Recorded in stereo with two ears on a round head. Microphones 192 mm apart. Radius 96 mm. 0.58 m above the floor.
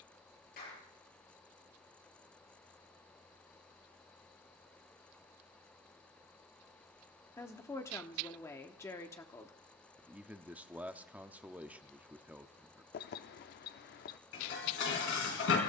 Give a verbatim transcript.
As the four chums went away, Jerry chuckled. Even this last consolation was withheld from her.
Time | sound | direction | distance
0.6 | a clap | 45° left (ahead or behind) | 8.5 m
7.4 | a woman speaking | 15° left (ahead or behind) | 1.1 m
10.0 | a man speaking | 5° right (ahead or behind) | 0.7 m
12.9 | keys jangling | 45° left (ahead or behind) | 0.6 m
14.3 | dishes clattering | 60° left (ahead or behind) | 4 m